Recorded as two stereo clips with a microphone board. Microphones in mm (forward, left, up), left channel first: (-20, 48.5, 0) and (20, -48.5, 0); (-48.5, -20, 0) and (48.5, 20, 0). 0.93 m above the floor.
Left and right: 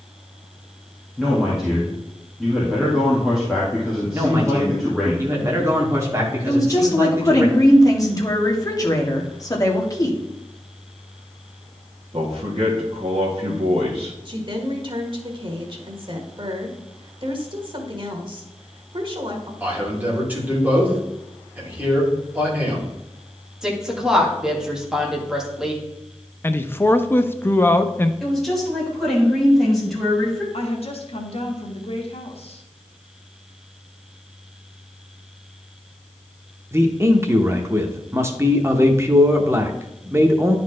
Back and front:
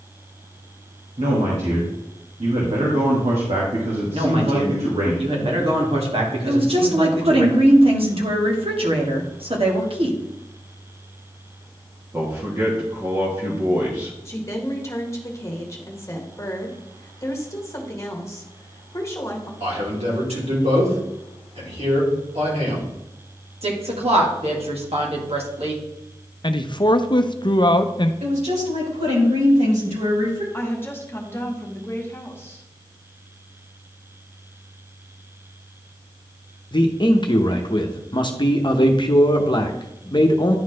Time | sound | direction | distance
1.2 | a man speaking | 20° left | 1.8 m
4.1 | a man speaking | 5° right | 2 m
6.5 | a woman speaking | 55° left | 1.5 m
12.1 | a man speaking | 30° right | 1.4 m
14.2 | a woman speaking | 100° right | 1.5 m
19.6 | a man speaking | 5° left | 3 m
23.6 | a woman speaking | 15° left | 1.8 m
26.4 | a man speaking | 175° left | 0.6 m
28.2 | a woman speaking | 25° left | 3.5 m
30.5 | a woman speaking | 135° left | 1.4 m
36.7 | a man speaking | 130° right | 0.9 m